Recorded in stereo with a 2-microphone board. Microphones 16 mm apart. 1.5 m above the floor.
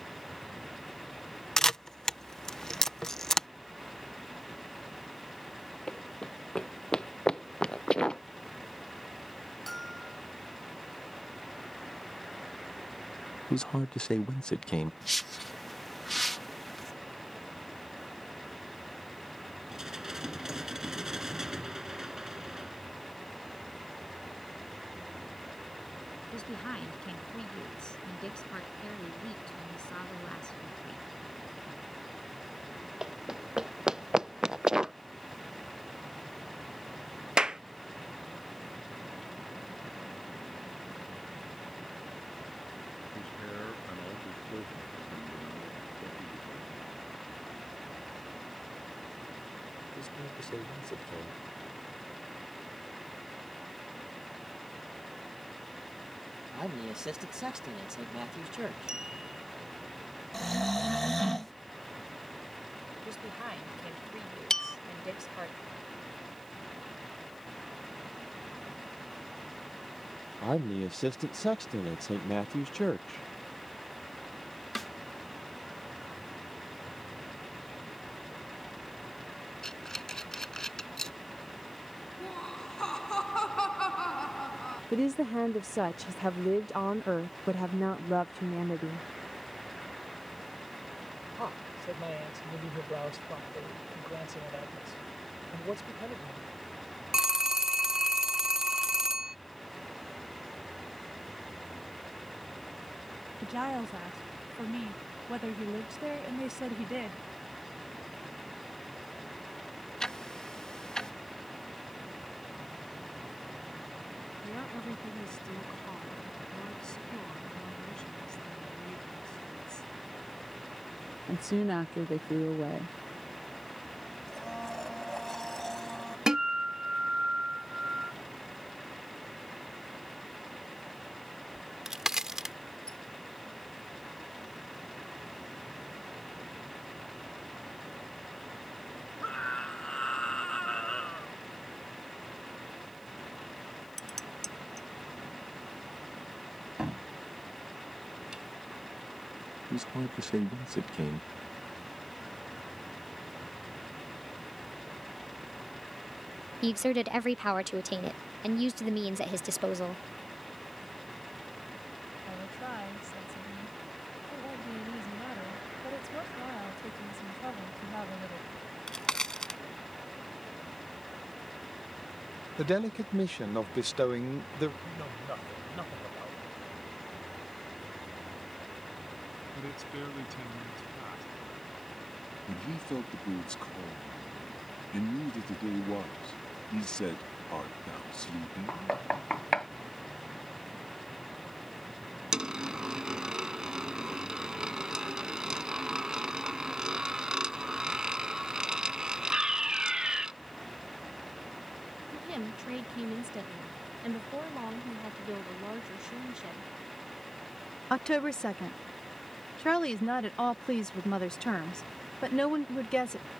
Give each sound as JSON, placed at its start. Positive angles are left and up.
{"t": 1.6, "sound": "a camera shutter", "side_deg": 45}
{"t": 5.9, "sound": "running footsteps", "side_deg": 75}
{"t": 9.7, "sound": "a bell", "side_deg": 5}
{"t": 13.5, "sound": "a man speaking", "side_deg": 75}
{"t": 15.0, "sound": "a whoosh", "side_deg": 5}
{"t": 19.7, "sound": "dishes clattering", "side_deg": -35}
{"t": 26.3, "sound": "a woman speaking", "side_deg": 80}
{"t": 33.0, "sound": "running footsteps", "side_deg": -40}
{"t": 37.4, "sound": "a clap", "side_deg": -75}
{"t": 43.1, "sound": "a man speaking", "side_deg": 45}
{"t": 50.0, "sound": "a man speaking", "side_deg": 65}
{"t": 56.5, "sound": "a man speaking", "side_deg": -55}
{"t": 58.9, "sound": "a clink", "side_deg": -75}
{"t": 60.3, "sound": "snoring", "side_deg": 10}
{"t": 63.0, "sound": "a woman speaking", "side_deg": -35}
{"t": 64.5, "sound": "a bell", "side_deg": 55}
{"t": 70.4, "sound": "a man speaking", "side_deg": 25}
{"t": 74.8, "sound": "a snare drum", "side_deg": 10}
{"t": 79.6, "sound": "breathing", "side_deg": 40}
{"t": 82.2, "sound": "laughter", "side_deg": 50}
{"t": 84.9, "sound": "a woman speaking", "side_deg": -5}
{"t": 91.3, "sound": "a man speaking", "side_deg": -20}
{"t": 97.1, "sound": "a phone ringing", "side_deg": -35}
{"t": 103.4, "sound": "a woman speaking", "side_deg": -35}
{"t": 110.0, "sound": "ticking", "side_deg": 60}
{"t": 114.4, "sound": "a woman speaking", "side_deg": 65}
{"t": 121.3, "sound": "a woman speaking", "side_deg": -25}
{"t": 124.3, "sound": "a blender", "side_deg": 30}
{"t": 126.3, "sound": "a guitar", "side_deg": -50}
{"t": 131.5, "sound": "a crack", "side_deg": -45}
{"t": 132.9, "sound": "a squeak", "side_deg": 75}
{"t": 139.2, "sound": "a scream", "side_deg": 90}
{"t": 144.0, "sound": "dishes clattering", "side_deg": 20}
{"t": 146.8, "sound": "a cupboard door", "side_deg": -65}
{"t": 149.7, "sound": "a man speaking", "side_deg": -50}
{"t": 156.6, "sound": "a woman speaking", "side_deg": -5}
{"t": 162.3, "sound": "a woman speaking", "side_deg": 5}
{"t": 168.6, "sound": "a crack", "side_deg": 45}
{"t": 172.6, "sound": "a man speaking", "side_deg": -5}
{"t": 174.8, "sound": "a man speaking", "side_deg": -40}
{"t": 179.6, "sound": "a man speaking", "side_deg": 10}
{"t": 182.5, "sound": "a man speaking", "side_deg": 85}
{"t": 188.7, "sound": "knocking", "side_deg": 60}
{"t": 192.3, "sound": "a dropped coin", "side_deg": -60}
{"t": 199.3, "sound": "a fire alarm", "side_deg": -75}
{"t": 202.1, "sound": "a woman speaking", "side_deg": -55}
{"t": 207.9, "sound": "a woman speaking", "side_deg": 65}